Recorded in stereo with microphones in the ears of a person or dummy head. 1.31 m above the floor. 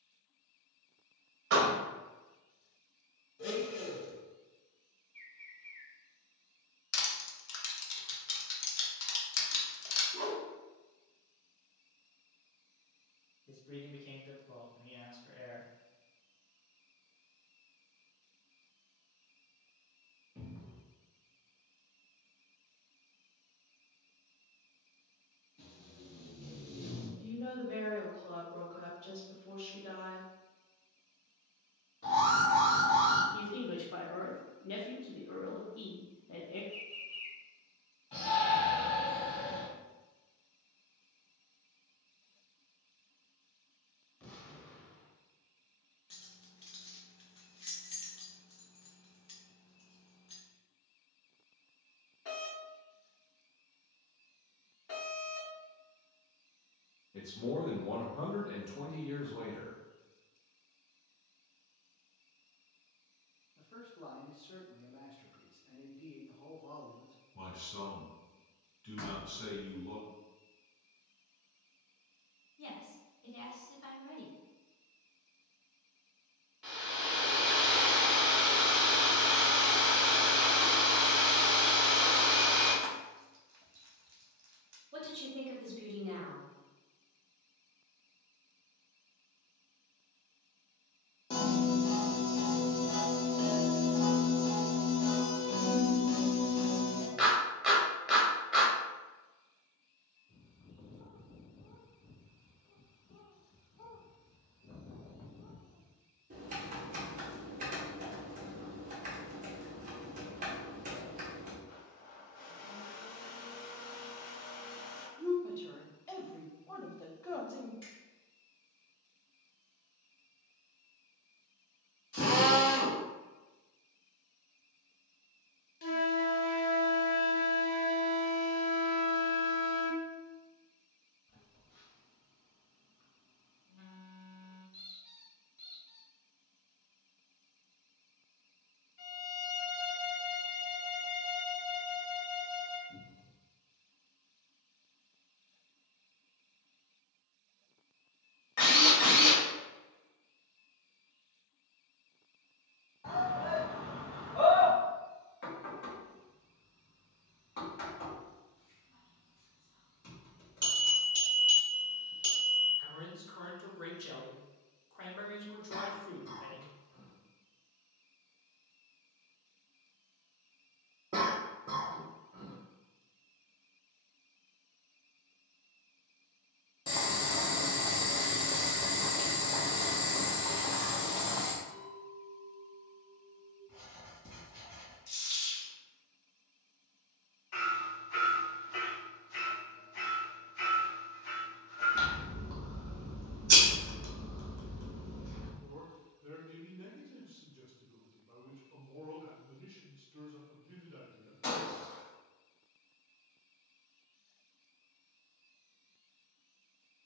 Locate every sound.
1.5 s a door slam: 60° right (ahead or behind), 0.6 m
3.4 s a blender: 60° left (ahead or behind), 1.0 m
5.1 s a bird: 5° left (ahead or behind), 0.7 m
6.9 s crushing: 85° left, 0.8 m
10.1 s a whoosh: 55° right (ahead or behind), 0.8 m
13.5 s a man speaking: 40° left (ahead or behind), 1.7 m
20.4 s a cupboard door: 15° right (ahead or behind), 0.9 m
25.6 s tape being pulled: 40° left (ahead or behind), 1.4 m
27.2 s a woman speaking: 35° left (ahead or behind), 1.6 m
32.0 s an alarm: 35° left (ahead or behind), 1.9 m
33.3 s a man speaking: 80° left, 0.6 m
36.7 s a bird: 20° left (ahead or behind), 1.4 m
38.1 s a shout: 35° left (ahead or behind), 1.8 m
44.2 s an explosion: 5° left (ahead or behind), 0.6 m
46.1 s keys jangling: 30° left (ahead or behind), 0.5 m
52.2 s a doorbell: 70° left (ahead or behind), 1.1 m
57.1 s a man speaking: 35° left (ahead or behind), 0.7 m
63.6 s a man speaking: 30° left (ahead or behind), 0.8 m
67.3 s a man speaking: 40° left (ahead or behind), 1.6 m
69.0 s knocking: 85° left, 1.0 m
72.6 s a woman speaking: 75° left (ahead or behind), 1.2 m
76.6 s a hair dryer: 5° right (ahead or behind), 0.7 m
82.8 s frying: 60° right (ahead or behind), 0.7 m
84.9 s a woman speaking: 30° right (ahead or behind), 1.0 m
91.3 s a piano: 30° left (ahead or behind), 0.6 m
97.2 s a clap: centre (ahead or behind), 0.6 m
100.3 s a bird: 25° left (ahead or behind), 0.8 m
106.3 s typing on a keyboard: 35° right (ahead or behind), 0.6 m
111.7 s a blender: 50° left (ahead or behind), 0.6 m
115.2 s a woman speaking: 15° left (ahead or behind), 0.6 m
117.8 s a finger snap: 30° left (ahead or behind), 1.5 m
122.1 s a drill: 40° left (ahead or behind), 1.1 m
125.8 s a flute: 40° left (ahead or behind), 0.6 m
131.3 s a phone buzzing: 45° left (ahead or behind), 1.5 m
134.7 s a squeak: 10° right (ahead or behind), 0.5 m
139.0 s a violin: 45° left (ahead or behind), 0.7 m
142.9 s a cupboard door: 65° left (ahead or behind), 1.4 m
148.6 s a drill: 50° left (ahead or behind), 1.4 m
153.0 s a shout: 30° left (ahead or behind), 1.5 m
155.4 s knocking: 60° left (ahead or behind), 0.9 m
160.6 s a bell: 20° right (ahead or behind), 1.3 m
162.8 s a man speaking: 85° left, 1.0 m
165.7 s a cough: 60° left (ahead or behind), 1.3 m
171.1 s a cough: 30° right (ahead or behind), 0.6 m
176.9 s boiling: 25° left (ahead or behind), 0.6 m
181.6 s a clink: 35° right (ahead or behind), 1.4 m
183.7 s writing: 5° right (ahead or behind), 1.7 m
185.1 s a dropped coin: 60° left (ahead or behind), 1.3 m
187.5 s hammering: 60° left (ahead or behind), 1.1 m
191.9 s scissors: 50° right (ahead or behind), 0.9 m
195.6 s a man speaking: 30° right (ahead or behind), 0.8 m
201.4 s breaking glass: 25° left (ahead or behind), 1.2 m